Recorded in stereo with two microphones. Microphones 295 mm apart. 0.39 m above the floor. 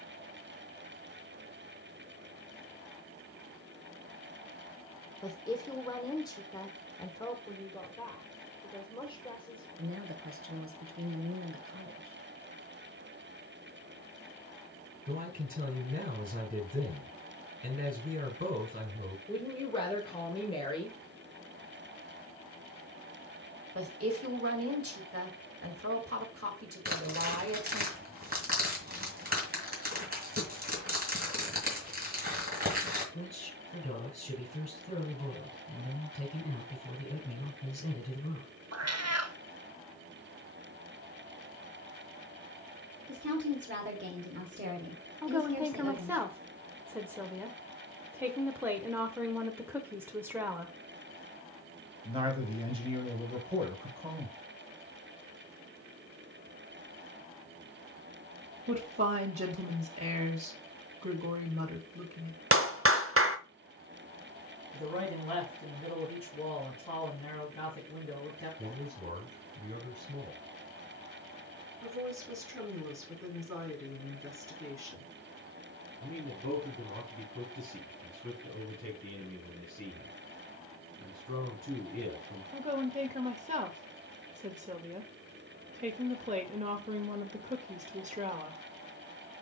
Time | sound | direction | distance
5.2 | a woman speaking | 15° left (ahead or behind) | 0.8 m
7.5 | a woman speaking | 15° left (ahead or behind) | 1.5 m
9.8 | a woman speaking | 45° right (ahead or behind) | 1.4 m
15.1 | a man speaking | 30° right (ahead or behind) | 4 m
19.3 | a woman speaking | 15° left (ahead or behind) | 1.3 m
23.8 | a woman speaking | 50° right (ahead or behind) | 1.9 m
26.9 | tearing paper | 30° right (ahead or behind) | 2 m
33.1 | a man speaking | 20° left (ahead or behind) | 4 m
38.7 | a cat meowing | 60° right (ahead or behind) | 0.5 m
43.1 | a woman speaking | 40° right (ahead or behind) | 1.4 m
45.2 | a woman speaking | 5° right (ahead or behind) | 0.9 m
52.0 | a man speaking | 15° right (ahead or behind) | 1.7 m
58.7 | a woman speaking | 55° right (ahead or behind) | 1.6 m
62.5 | a clap | 45° right (ahead or behind) | 0.8 m
64.7 | a man speaking | 20° left (ahead or behind) | 2.5 m
68.6 | a man speaking | 30° right (ahead or behind) | 4 m
71.8 | a woman speaking | 10° right (ahead or behind) | 3.5 m
76.0 | a man speaking | 40° right (ahead or behind) | 2.5 m
82.5 | a woman speaking | 25° right (ahead or behind) | 1.2 m